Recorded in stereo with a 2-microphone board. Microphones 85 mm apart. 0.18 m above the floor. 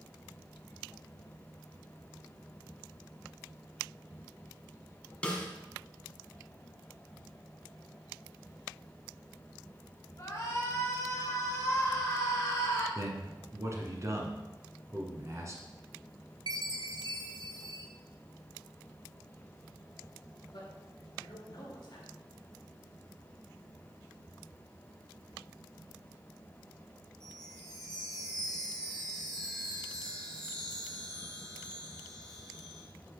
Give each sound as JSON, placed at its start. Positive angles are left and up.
{"t": 5.2, "sound": "a snare drum", "side_deg": 15, "distance_m": 1.3}
{"t": 10.2, "sound": "a shout", "side_deg": 35, "distance_m": 2.0}
{"t": 12.9, "sound": "a man speaking", "side_deg": -40, "distance_m": 1.7}
{"t": 16.5, "sound": "a chime", "side_deg": -55, "distance_m": 0.8}
{"t": 20.5, "sound": "a man speaking", "side_deg": 50, "distance_m": 2.5}
{"t": 27.2, "sound": "a chime", "side_deg": 10, "distance_m": 4.0}